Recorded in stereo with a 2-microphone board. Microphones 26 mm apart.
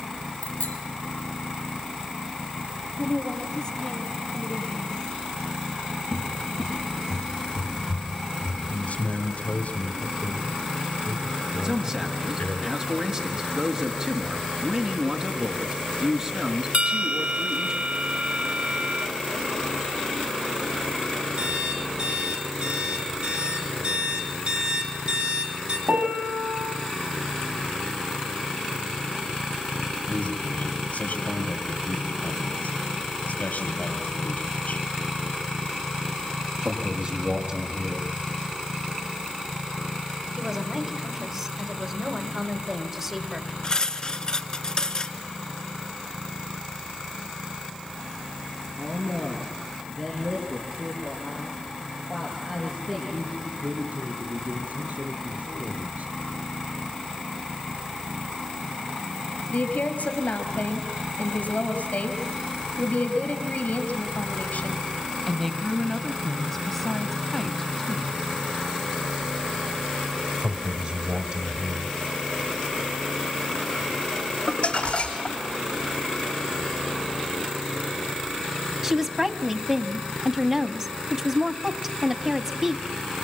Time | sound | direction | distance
0.4 | a bicycle bell | 65° left (ahead or behind) | 5 m
3.0 | a woman speaking | 25° left (ahead or behind) | 7.5 m
6.1 | a cupboard door | 5° right (ahead or behind) | 6.5 m
8.7 | a man speaking | 55° left (ahead or behind) | 3.5 m
11.6 | a man speaking | 25° right (ahead or behind) | 3 m
16.7 | a bell | 60° right (ahead or behind) | 2 m
21.4 | an alarm clock | 45° right (ahead or behind) | 6.5 m
25.9 | a piano | 80° right | 5.5 m
30.1 | a man speaking | 65° left (ahead or behind) | 6 m
36.6 | a man speaking | 40° right (ahead or behind) | 7.5 m
40.4 | a woman speaking | 20° right (ahead or behind) | 1.6 m
43.6 | cutlery clinking | 25° left (ahead or behind) | 1.9 m
48.8 | a man speaking | 10° right (ahead or behind) | 5 m
53.4 | a man speaking | 75° right (ahead or behind) | 6.5 m
59.5 | a woman speaking | 65° left (ahead or behind) | 4.5 m
65.3 | a woman speaking | 10° left (ahead or behind) | 1.2 m
70.4 | a man speaking | 40° right (ahead or behind) | 1.3 m
74.5 | crumpling | 40° left (ahead or behind) | 8.5 m
78.8 | a woman speaking | 20° right (ahead or behind) | 1.4 m